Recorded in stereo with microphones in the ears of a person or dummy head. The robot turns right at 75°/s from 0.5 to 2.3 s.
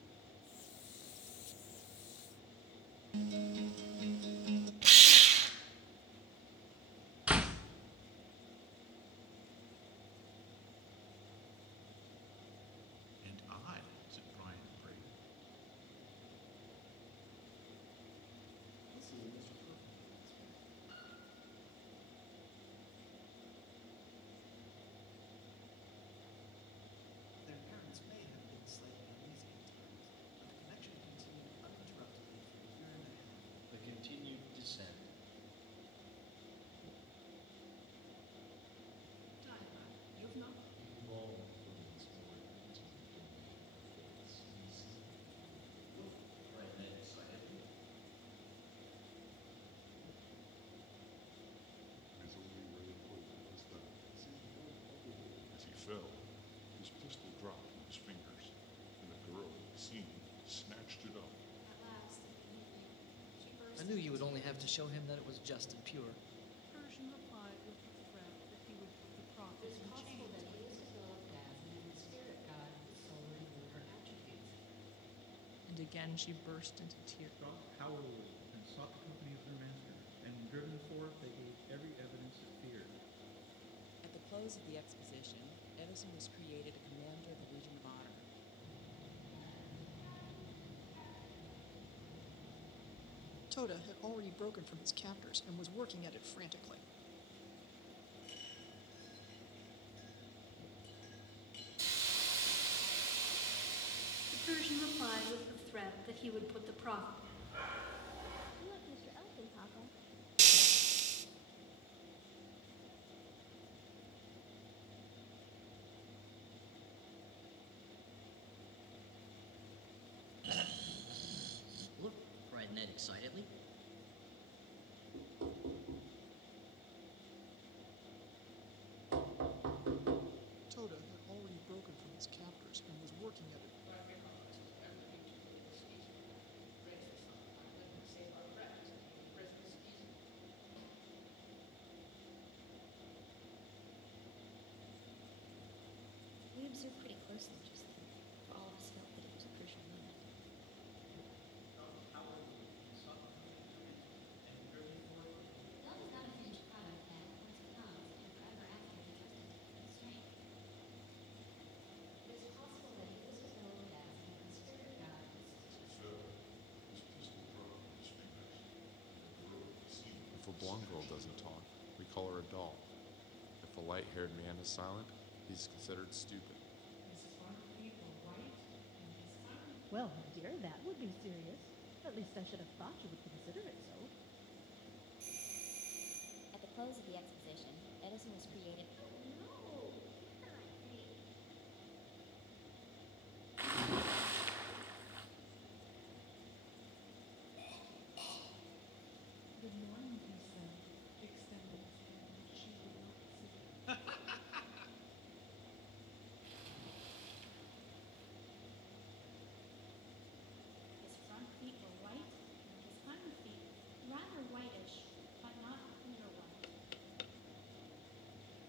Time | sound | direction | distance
3.1 | a guitar | 70° right (ahead or behind) | 0.5 m
4.8 | a drill | 35° right (ahead or behind) | 1.0 m
7.3 | a door slam | 5° right (ahead or behind) | 0.7 m
13.2 | a man speaking | 80° right | 1.8 m
18.9 | a man speaking | 50° left (ahead or behind) | 2.5 m
20.9 | a piano | 85° left | 10 m
27.4 | a man speaking | 85° left | 2.5 m
33.7 | a man speaking | 25° right (ahead or behind) | 2.5 m
39.4 | a woman speaking | 80° right | 2.5 m
40.8 | a man speaking | 30° right (ahead or behind) | 4 m
45.9 | a man speaking | 55° left (ahead or behind) | 10 m
52.1 | a man speaking | 15° right (ahead or behind) | 2.5 m
55.5 | a man speaking | centre (ahead or behind) | 1.4 m
61.6 | a woman speaking | 85° left | 4.5 m
63.8 | a man speaking | 70° left (ahead or behind) | 1.1 m
66.6 | a woman speaking | centre (ahead or behind) | 1.4 m
69.6 | a woman speaking | 5° right (ahead or behind) | 5 m
75.7 | a woman speaking | 65° left (ahead or behind) | 0.7 m
77.4 | a man speaking | 55° right (ahead or behind) | 1.0 m
84.0 | a woman speaking | 40° left (ahead or behind) | 0.7 m
88.6 | a child speaking | 35° left (ahead or behind) | 6.5 m
93.5 | a woman speaking | 25° left (ahead or behind) | 0.6 m
98.2 | a clink | 45° left (ahead or behind) | 8.5 m
101.8 | a hiss | 20° right (ahead or behind) | 2.5 m
104.3 | a woman speaking | centre (ahead or behind) | 3.5 m
107.2 | breathing | 15° right (ahead or behind) | 4.5 m
108.6 | a woman speaking | 5° left (ahead or behind) | 1.0 m
110.4 | frying | 35° right (ahead or behind) | 0.7 m
120.4 | snoring | 45° right (ahead or behind) | 0.6 m
122.0 | a man speaking | 70° right (ahead or behind) | 1.6 m
125.1 | knocking | 55° right (ahead or behind) | 0.7 m
130.7 | a woman speaking | 20° right (ahead or behind) | 0.5 m
133.8 | a woman speaking | 55° left (ahead or behind) | 8 m
140.8 | a snare drum | 75° left (ahead or behind) | 7.5 m
146.5 | a woman speaking | 30° right (ahead or behind) | 1.7 m
151.8 | a man speaking | 70° left (ahead or behind) | 7.5 m
155.7 | a woman speaking | 70° left (ahead or behind) | 7 m
162.2 | a woman speaking | 10° right (ahead or behind) | 5.5 m
165.6 | a man speaking | 65° left (ahead or behind) | 8.5 m
170.3 | a man speaking | 25° left (ahead or behind) | 0.5 m
177.1 | a woman speaking | 40° left (ahead or behind) | 4.5 m
179.9 | a woman speaking | 15° right (ahead or behind) | 0.6 m
185.2 | a doorbell | 40° right (ahead or behind) | 3 m
186.5 | a woman speaking | 25° left (ahead or behind) | 1.2 m
189.0 | a woman speaking | 5° left (ahead or behind) | 3 m
193.6 | a splash | 10° right (ahead or behind) | 0.9 m
197.6 | a cough | 50° left (ahead or behind) | 6 m
199.6 | a woman speaking | 30° left (ahead or behind) | 1.9 m
203.9 | laughter | 75° left (ahead or behind) | 1.6 m
206.4 | a splash | 40° right (ahead or behind) | 3 m
211.0 | a woman speaking | 30° right (ahead or behind) | 1.9 m
216.6 | knocking | 50° left (ahead or behind) | 0.7 m